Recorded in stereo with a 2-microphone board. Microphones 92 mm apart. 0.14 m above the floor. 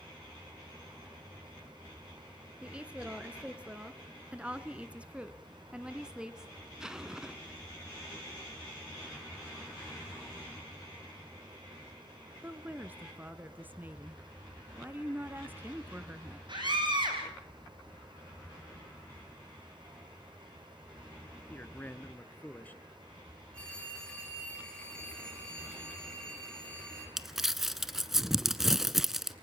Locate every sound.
2.6 s a woman speaking: 10° right (ahead or behind), 2.5 m
6.8 s a zipper: 10° right (ahead or behind), 0.7 m
12.4 s a woman speaking: 20° right (ahead or behind), 1.1 m
16.5 s a scream: 55° right (ahead or behind), 8.5 m
21.5 s a man speaking: 20° left (ahead or behind), 1.3 m
23.5 s a phone ringing: 10° left (ahead or behind), 5 m
27.2 s crumpling: 5° right (ahead or behind), 0.9 m